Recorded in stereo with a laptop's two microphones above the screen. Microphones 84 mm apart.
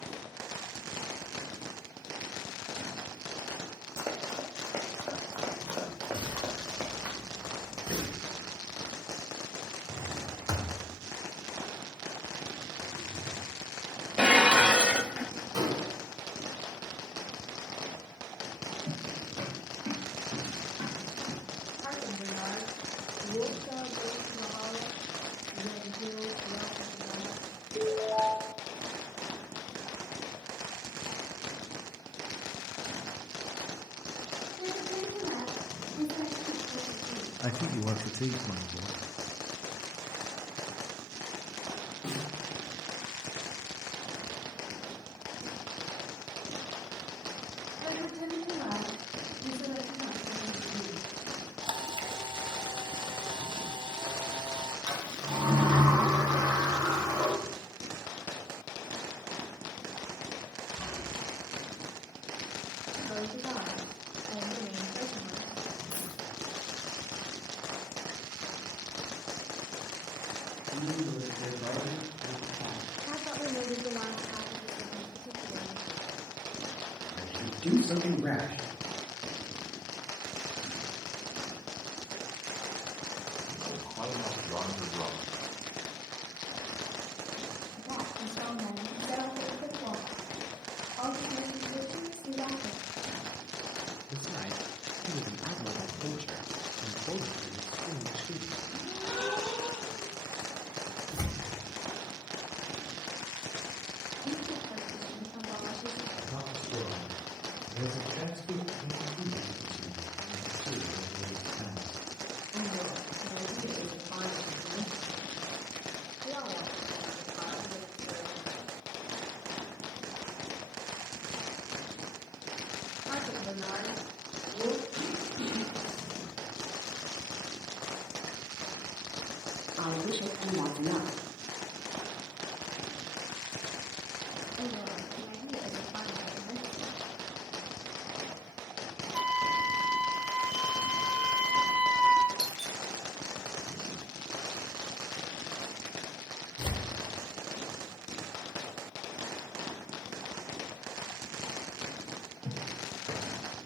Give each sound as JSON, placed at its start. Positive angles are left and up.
{"t": 4.0, "sound": "running footsteps", "side_deg": -35, "distance_m": 1.4}
{"t": 6.1, "sound": "a whoosh", "side_deg": -70, "distance_m": 2.0}
{"t": 9.9, "sound": "a drawer", "side_deg": -45, "distance_m": 0.8}
{"t": 14.2, "sound": "dishes clattering", "side_deg": -10, "distance_m": 0.5}
{"t": 15.5, "sound": "a door slam", "side_deg": -50, "distance_m": 3.0}
{"t": 18.9, "sound": "footsteps", "side_deg": -55, "distance_m": 1.8}
{"t": 21.8, "sound": "a woman speaking", "side_deg": 30, "distance_m": 0.8}
{"t": 27.7, "sound": "a ringtone", "side_deg": -30, "distance_m": 2.0}
{"t": 34.6, "sound": "a woman speaking", "side_deg": -65, "distance_m": 2.5}
{"t": 37.4, "sound": "a man speaking", "side_deg": 35, "distance_m": 0.6}
{"t": 42.0, "sound": "a snare drum", "side_deg": -10, "distance_m": 2.0}
{"t": 47.8, "sound": "a woman speaking", "side_deg": -55, "distance_m": 2.5}
{"t": 51.6, "sound": "a camera shutter", "side_deg": -75, "distance_m": 0.6}
{"t": 54.9, "sound": "a sliding door", "side_deg": -45, "distance_m": 3.5}
{"t": 60.8, "sound": "a gunshot", "side_deg": -5, "distance_m": 2.5}
{"t": 63.0, "sound": "a woman speaking", "side_deg": -15, "distance_m": 2.5}
{"t": 65.9, "sound": "a dropped coin", "side_deg": 15, "distance_m": 1.2}
{"t": 70.7, "sound": "a man speaking", "side_deg": -70, "distance_m": 3.5}
{"t": 73.0, "sound": "a woman speaking", "side_deg": -10, "distance_m": 1.1}
{"t": 77.0, "sound": "a man speaking", "side_deg": 15, "distance_m": 1.6}
{"t": 83.6, "sound": "a man speaking", "side_deg": 5, "distance_m": 1.2}
{"t": 87.8, "sound": "a woman speaking", "side_deg": -60, "distance_m": 3.0}
{"t": 94.1, "sound": "a man speaking", "side_deg": 10, "distance_m": 0.6}
{"t": 98.7, "sound": "a gasp", "side_deg": 10, "distance_m": 3.0}
{"t": 101.1, "sound": "tearing paper", "side_deg": 50, "distance_m": 1.5}
{"t": 104.2, "sound": "a woman speaking", "side_deg": -80, "distance_m": 3.0}
{"t": 106.2, "sound": "a man speaking", "side_deg": -15, "distance_m": 2.5}
{"t": 112.5, "sound": "a woman speaking", "side_deg": -55, "distance_m": 4.5}
{"t": 116.2, "sound": "a woman speaking", "side_deg": 5, "distance_m": 1.2}
{"t": 123.1, "sound": "a woman speaking", "side_deg": -5, "distance_m": 2.0}
{"t": 124.9, "sound": "throat clearing", "side_deg": -75, "distance_m": 1.6}
{"t": 129.8, "sound": "a woman speaking", "side_deg": -70, "distance_m": 1.3}
{"t": 134.6, "sound": "a woman speaking", "side_deg": -50, "distance_m": 1.5}
{"t": 139.1, "sound": "a flute", "side_deg": -15, "distance_m": 0.8}
{"t": 142.4, "sound": "a doorbell", "side_deg": -5, "distance_m": 0.6}
{"t": 146.6, "sound": "tearing paper", "side_deg": 65, "distance_m": 1.1}
{"t": 152.4, "sound": "footsteps", "side_deg": -45, "distance_m": 1.2}